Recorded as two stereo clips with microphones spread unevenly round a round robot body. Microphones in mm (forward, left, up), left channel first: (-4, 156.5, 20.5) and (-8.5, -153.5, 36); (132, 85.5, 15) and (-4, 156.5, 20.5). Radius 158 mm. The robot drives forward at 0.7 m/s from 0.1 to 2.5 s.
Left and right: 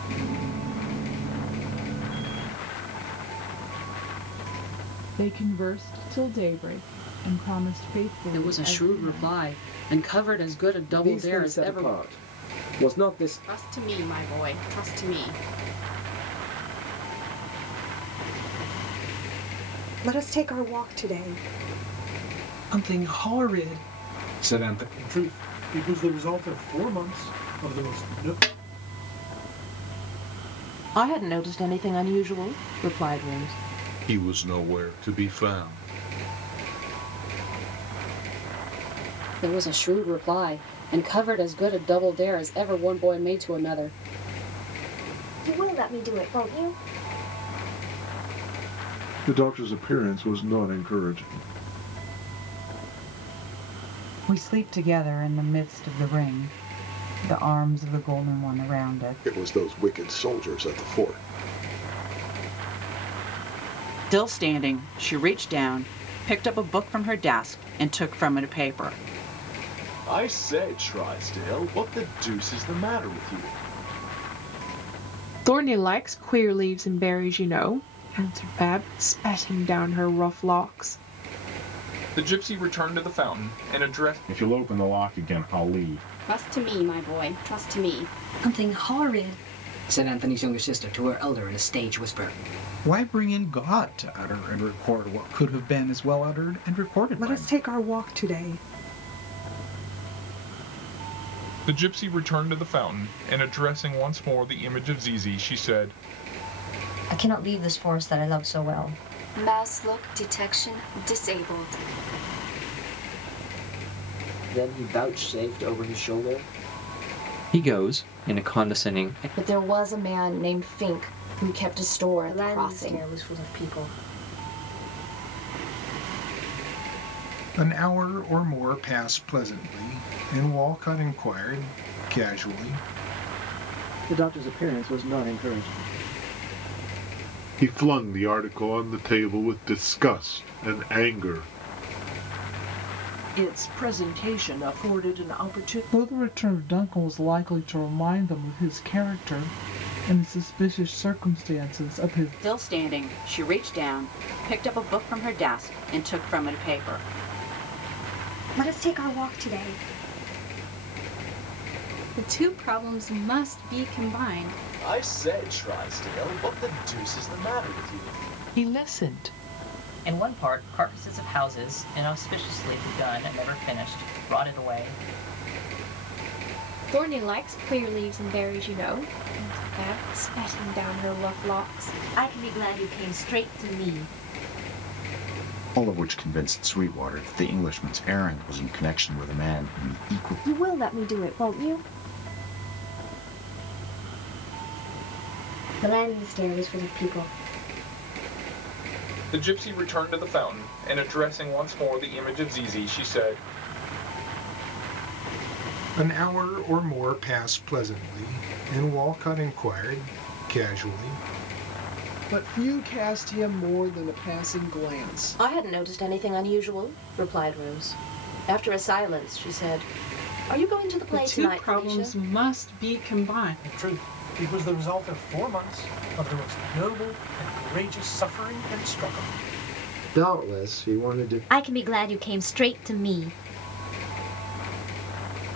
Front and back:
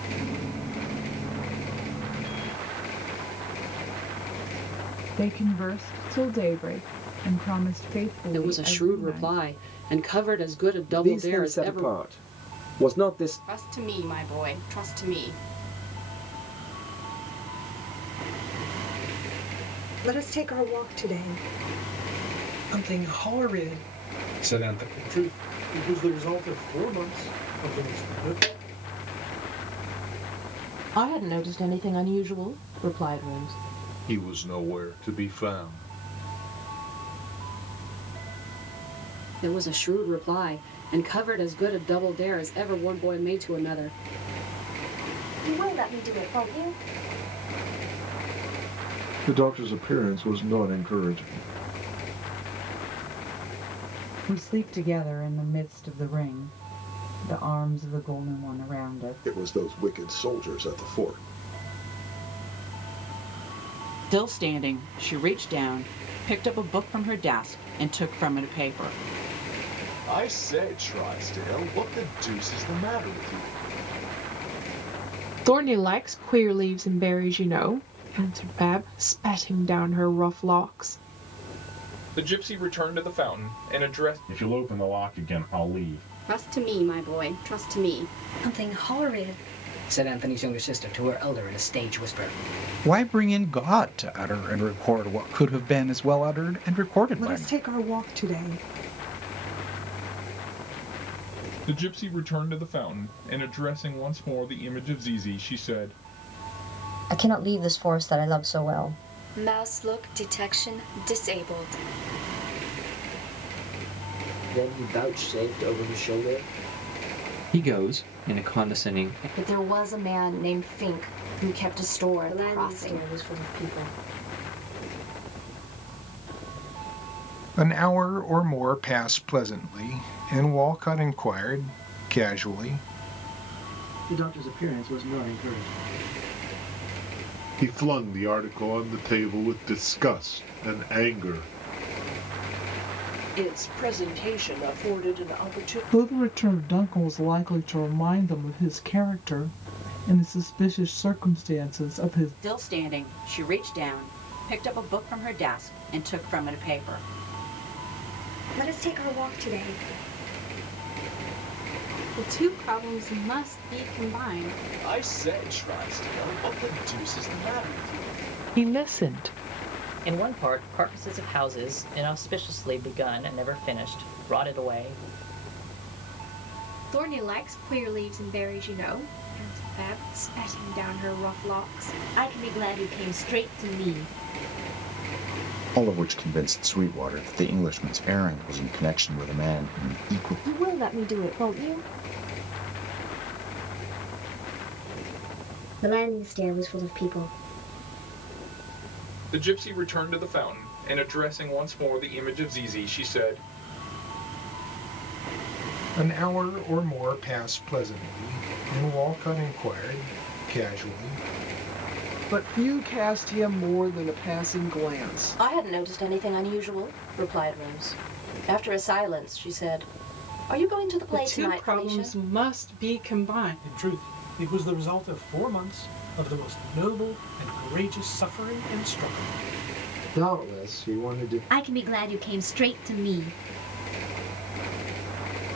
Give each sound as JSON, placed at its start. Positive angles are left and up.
{"t": 5.2, "sound": "a woman speaking", "azimuth_deg": 35, "distance_m": 0.7}
{"t": 8.3, "sound": "a woman speaking", "azimuth_deg": 130, "distance_m": 1.1}
{"t": 10.9, "sound": "a man speaking", "azimuth_deg": 55, "distance_m": 0.9}
{"t": 13.5, "sound": "a woman speaking", "azimuth_deg": 135, "distance_m": 1.4}
{"t": 20.0, "sound": "a woman speaking", "azimuth_deg": -170, "distance_m": 2.5}
{"t": 22.7, "sound": "a man speaking", "azimuth_deg": -165, "distance_m": 1.6}
{"t": 24.9, "sound": "a man speaking", "azimuth_deg": -170, "distance_m": 2.0}
{"t": 28.4, "sound": "a snare drum", "azimuth_deg": 175, "distance_m": 1.5}
{"t": 30.9, "sound": "a woman speaking", "azimuth_deg": 170, "distance_m": 0.6}
{"t": 34.1, "sound": "a man speaking", "azimuth_deg": -105, "distance_m": 0.6}
{"t": 39.4, "sound": "a woman speaking", "azimuth_deg": -170, "distance_m": 2.5}
{"t": 45.4, "sound": "a woman speaking", "azimuth_deg": 165, "distance_m": 2.0}
{"t": 49.3, "sound": "a man speaking", "azimuth_deg": 130, "distance_m": 0.7}
{"t": 54.3, "sound": "a woman speaking", "azimuth_deg": -120, "distance_m": 0.6}
{"t": 59.2, "sound": "a man speaking", "azimuth_deg": 170, "distance_m": 0.7}
{"t": 64.1, "sound": "a woman speaking", "azimuth_deg": 175, "distance_m": 0.6}
{"t": 70.1, "sound": "a man speaking", "azimuth_deg": -175, "distance_m": 1.7}
{"t": 75.5, "sound": "a woman speaking", "azimuth_deg": 145, "distance_m": 0.6}
{"t": 82.2, "sound": "a man speaking", "azimuth_deg": -170, "distance_m": 1.4}
{"t": 84.3, "sound": "a man speaking", "azimuth_deg": -155, "distance_m": 1.1}
{"t": 86.3, "sound": "a woman speaking", "azimuth_deg": 160, "distance_m": 1.2}
{"t": 88.4, "sound": "a man speaking", "azimuth_deg": -170, "distance_m": 1.7}
{"t": 92.8, "sound": "a man speaking", "azimuth_deg": 65, "distance_m": 0.7}
{"t": 97.2, "sound": "a woman speaking", "azimuth_deg": -175, "distance_m": 0.7}
{"t": 101.7, "sound": "a man speaking", "azimuth_deg": -75, "distance_m": 0.6}
{"t": 107.1, "sound": "a woman speaking", "azimuth_deg": 85, "distance_m": 1.1}
{"t": 109.4, "sound": "a woman speaking", "azimuth_deg": 150, "distance_m": 1.4}
{"t": 114.5, "sound": "a man speaking", "azimuth_deg": 160, "distance_m": 1.4}
{"t": 117.5, "sound": "a man speaking", "azimuth_deg": 175, "distance_m": 0.5}
{"t": 119.4, "sound": "a woman speaking", "azimuth_deg": -165, "distance_m": 1.9}
{"t": 122.3, "sound": "a woman speaking", "azimuth_deg": 145, "distance_m": 1.6}
{"t": 127.6, "sound": "a man speaking", "azimuth_deg": 55, "distance_m": 0.7}
{"t": 134.1, "sound": "a man speaking", "azimuth_deg": -160, "distance_m": 1.4}
{"t": 137.6, "sound": "a man speaking", "azimuth_deg": -175, "distance_m": 0.6}
{"t": 143.4, "sound": "a woman speaking", "azimuth_deg": -175, "distance_m": 2.0}
{"t": 145.9, "sound": "a woman speaking", "azimuth_deg": 20, "distance_m": 0.7}
{"t": 152.4, "sound": "a woman speaking", "azimuth_deg": 180, "distance_m": 1.7}
{"t": 158.6, "sound": "a woman speaking", "azimuth_deg": 180, "distance_m": 2.5}
{"t": 162.2, "sound": "a woman speaking", "azimuth_deg": -135, "distance_m": 0.7}
{"t": 164.8, "sound": "a man speaking", "azimuth_deg": 165, "distance_m": 2.0}
{"t": 168.6, "sound": "a woman speaking", "azimuth_deg": 70, "distance_m": 0.5}
{"t": 170.1, "sound": "a man speaking", "azimuth_deg": 115, "distance_m": 1.1}
{"t": 176.9, "sound": "a woman speaking", "azimuth_deg": -165, "distance_m": 2.0}
{"t": 182.2, "sound": "a woman speaking", "azimuth_deg": 115, "distance_m": 1.3}
{"t": 185.8, "sound": "a man speaking", "azimuth_deg": 100, "distance_m": 0.7}
{"t": 190.4, "sound": "a woman speaking", "azimuth_deg": 145, "distance_m": 0.6}
{"t": 195.8, "sound": "a woman speaking", "azimuth_deg": 150, "distance_m": 2.0}
{"t": 199.3, "sound": "a man speaking", "azimuth_deg": 175, "distance_m": 2.0}
{"t": 206.0, "sound": "a man speaking", "azimuth_deg": -115, "distance_m": 0.9}
{"t": 212.3, "sound": "a woman speaking", "azimuth_deg": 80, "distance_m": 0.8}
{"t": 215.4, "sound": "a woman speaking", "azimuth_deg": 165, "distance_m": 2.5}
{"t": 221.1, "sound": "a woman speaking", "azimuth_deg": 140, "distance_m": 1.4}
{"t": 223.6, "sound": "a man speaking", "azimuth_deg": 170, "distance_m": 2.5}
{"t": 230.2, "sound": "a man speaking", "azimuth_deg": -130, "distance_m": 1.0}
{"t": 231.5, "sound": "a woman speaking", "azimuth_deg": 175, "distance_m": 1.0}